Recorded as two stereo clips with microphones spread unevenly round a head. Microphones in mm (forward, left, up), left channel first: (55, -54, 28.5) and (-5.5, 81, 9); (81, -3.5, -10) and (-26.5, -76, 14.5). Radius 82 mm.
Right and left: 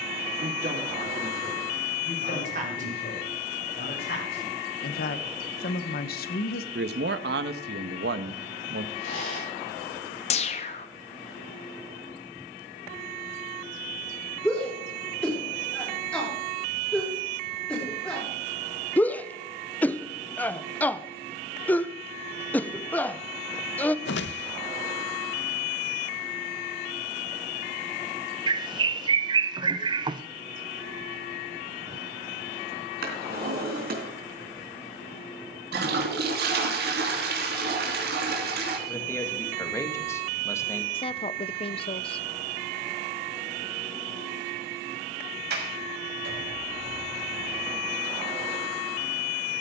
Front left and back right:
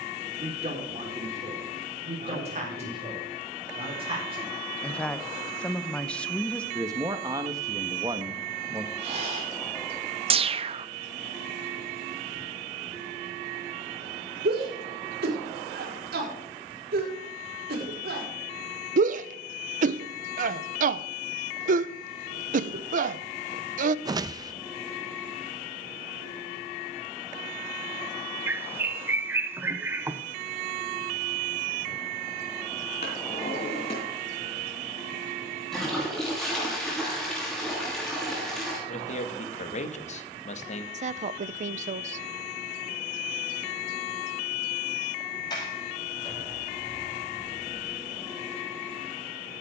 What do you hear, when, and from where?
0.4 s a man speaking: 160° left, 3.5 m
2.0 s a man speaking: 100° right, 7 m
4.8 s a woman speaking: 45° right, 1.0 m
6.8 s a man speaking: 145° left, 1.0 m
9.0 s a rattle: 110° right, 7.5 m
10.3 s a whoosh: 115° right, 0.8 m
14.4 s a shout: 150° right, 4.5 m
19.0 s a shout: 150° right, 0.7 m
24.1 s a whoosh: 85° right, 0.7 m
28.5 s a bird: 130° left, 0.6 m
33.0 s a drawer: 90° left, 3.5 m
35.7 s a toilet flushing: 120° left, 3 m
38.9 s a man speaking: 10° left, 1.9 m
40.9 s a woman speaking: 120° right, 0.6 m
45.5 s a sliding door: 105° left, 4.5 m